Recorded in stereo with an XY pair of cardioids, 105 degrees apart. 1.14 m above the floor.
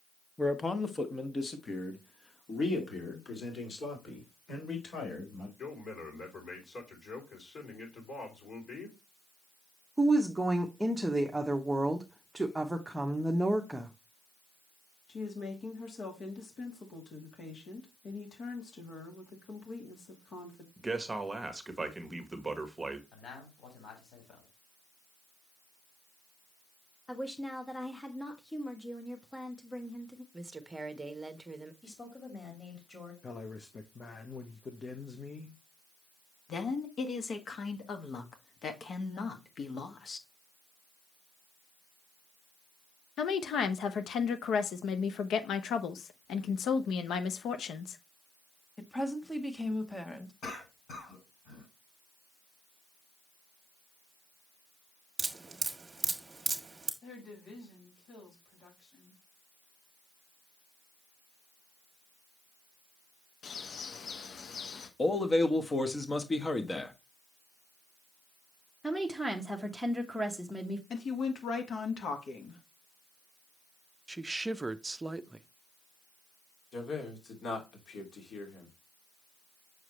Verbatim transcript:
Whereupon the footman disappeared, reappeared, presenting Sloppy, and retired. Joe Miller never made such a joke as sending it to Bob's will be. Who is going into the other world to overcome the Norca? She is making herself indispensable to the patient, and he turns to her with a completeness of confidence. Guess I'll ask if I can leave the butterfly. And now, what am I to say further? I wish now that I had not humored you in your plan to bring him to me. Mister Paraday led to them. He spoke of a man named George. Shall I respect man when he condemns me? Then it is a kind of luck that cannot be lost. How many times have her tender caresses made me forget my troubles, and consoled me in my misfortunes? It presently became apparent. Her division kills production. All available forces must be hurried there. How many times have her tender caresses made me... And he went right on talking. She shivered slightly. Javert did not appear to hear him.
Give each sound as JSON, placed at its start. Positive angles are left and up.
{"t": 0.4, "sound": "a man speaking", "azimuth_deg": 10, "distance_m": 1.0}
{"t": 5.6, "sound": "a man speaking", "azimuth_deg": 55, "distance_m": 3.5}
{"t": 10.0, "sound": "a woman speaking", "azimuth_deg": -10, "distance_m": 0.9}
{"t": 15.1, "sound": "a woman speaking", "azimuth_deg": 60, "distance_m": 2.5}
{"t": 20.8, "sound": "a man speaking", "azimuth_deg": -15, "distance_m": 1.4}
{"t": 23.1, "sound": "a man speaking", "azimuth_deg": 55, "distance_m": 4.5}
{"t": 27.1, "sound": "a woman speaking", "azimuth_deg": 20, "distance_m": 1.2}
{"t": 30.3, "sound": "a woman speaking", "azimuth_deg": -15, "distance_m": 1.2}
{"t": 31.8, "sound": "a woman speaking", "azimuth_deg": 35, "distance_m": 2.5}
{"t": 33.2, "sound": "a man speaking", "azimuth_deg": 35, "distance_m": 1.0}
{"t": 36.5, "sound": "a woman speaking", "azimuth_deg": 50, "distance_m": 1.5}
{"t": 43.2, "sound": "a woman speaking", "azimuth_deg": 65, "distance_m": 0.9}
{"t": 48.8, "sound": "a woman speaking", "azimuth_deg": 15, "distance_m": 1.4}
{"t": 50.4, "sound": "a cough", "azimuth_deg": 60, "distance_m": 5.5}
{"t": 55.2, "sound": "dripping", "azimuth_deg": -25, "distance_m": 1.6}
{"t": 57.0, "sound": "a woman speaking", "azimuth_deg": 70, "distance_m": 4.5}
{"t": 63.4, "sound": "a bird", "azimuth_deg": 65, "distance_m": 1.3}
{"t": 65.0, "sound": "a man speaking", "azimuth_deg": 25, "distance_m": 1.2}
{"t": 68.8, "sound": "a woman speaking", "azimuth_deg": 0, "distance_m": 1.1}
{"t": 70.9, "sound": "a woman speaking", "azimuth_deg": 60, "distance_m": 1.6}
{"t": 74.1, "sound": "a woman speaking", "azimuth_deg": -20, "distance_m": 0.6}
{"t": 76.7, "sound": "a man speaking", "azimuth_deg": 55, "distance_m": 2.5}